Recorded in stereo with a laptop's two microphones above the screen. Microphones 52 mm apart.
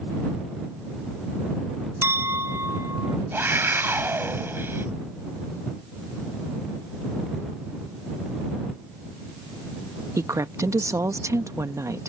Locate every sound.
2.0 s a clink: 70° right (ahead or behind)
3.3 s a scream: 45° right (ahead or behind)
10.2 s a woman speaking: 85° right